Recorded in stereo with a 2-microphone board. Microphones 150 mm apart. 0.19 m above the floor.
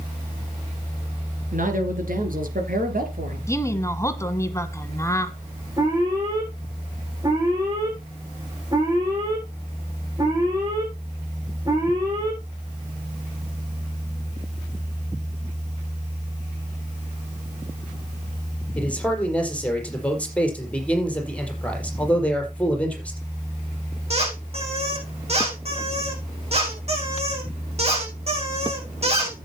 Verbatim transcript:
Neither would the damsels prepare a bed for him. Jimmy no hoto ni baka na. It is hardly necessary to devote space to the beginnings of the enterprise, although they are full of interest.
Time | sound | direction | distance
1.5 | a man speaking | 65° right (ahead or behind) | 3 m
3.5 | a woman speaking | 20° left (ahead or behind) | 1.2 m
5.8 | an alarm | 25° right (ahead or behind) | 7.5 m
18.8 | a man speaking | 10° left (ahead or behind) | 4.5 m
24.1 | a squeak | 45° right (ahead or behind) | 7.5 m